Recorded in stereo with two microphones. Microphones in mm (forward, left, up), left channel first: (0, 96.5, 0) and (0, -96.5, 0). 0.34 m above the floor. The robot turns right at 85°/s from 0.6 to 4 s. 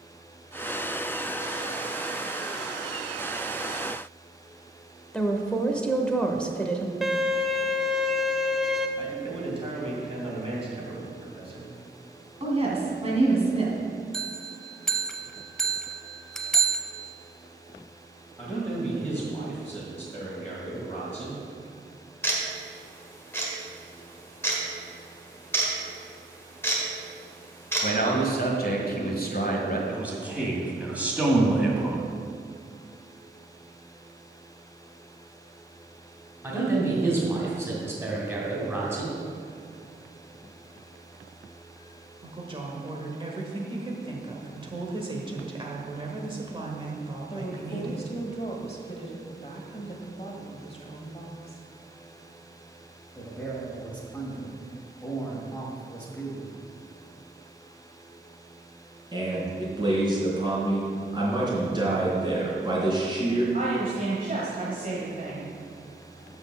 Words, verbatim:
There were four steel drawers fitted in. I think that would entirely depend on the man's temperament, Professor. Oh yes, my name is Smith. I don't envy his wife, said Miss Berengaria Robinson. When on the subject, he would stride right. There was a cave and a stone lay upon it. I don't envy his wife, said Miss Berengaria Robinson. Uncle John ordered everything he could think of and told his agent to add whatever the supply man thought they would need. Eighty steel drawers fitted at the back and at the bottom of the strong box. The barrel was under, born off was good. And it blazed upon me. I might have died there by the sheer... I understand just how to say the thing.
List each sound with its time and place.
5.1 s a woman speaking: 5° left (ahead or behind), 0.8 m
7.0 s a violin: centre (ahead or behind), 0.7 m
9.0 s a man speaking: 30° right (ahead or behind), 2.5 m
12.4 s a woman speaking: 30° right (ahead or behind), 2.5 m
14.1 s a bell: centre (ahead or behind), 0.5 m
18.4 s a man speaking: 10° left (ahead or behind), 2 m
22.2 s ticking: 10° left (ahead or behind), 1.5 m
27.8 s a man speaking: 50° left (ahead or behind), 1.5 m
29.9 s a man speaking: 5° right (ahead or behind), 1.8 m
36.4 s a man speaking: 15° right (ahead or behind), 2.5 m
42.2 s a woman speaking: 25° right (ahead or behind), 1.3 m
47.3 s a woman speaking: 35° left (ahead or behind), 1.3 m
53.1 s a man speaking: 10° left (ahead or behind), 1.5 m
59.1 s a man speaking: 25° right (ahead or behind), 3 m
63.5 s a woman speaking: 45° right (ahead or behind), 1.4 m